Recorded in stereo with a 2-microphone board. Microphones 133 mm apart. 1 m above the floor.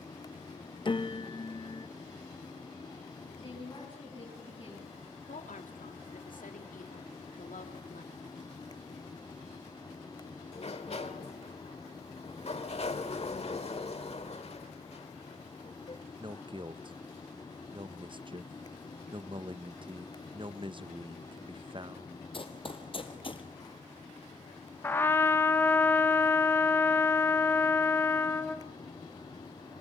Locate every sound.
0.8 s a piano: 35° left (ahead or behind), 0.9 m
3.4 s a woman speaking: 35° left (ahead or behind), 6 m
5.3 s a woman speaking: 80° left, 2.0 m
10.5 s a sliding door: 50° left (ahead or behind), 1.3 m
16.2 s a man speaking: 40° right (ahead or behind), 0.5 m
22.3 s running footsteps: 40° left (ahead or behind), 2.5 m
24.8 s a trumpet: 20° left (ahead or behind), 0.9 m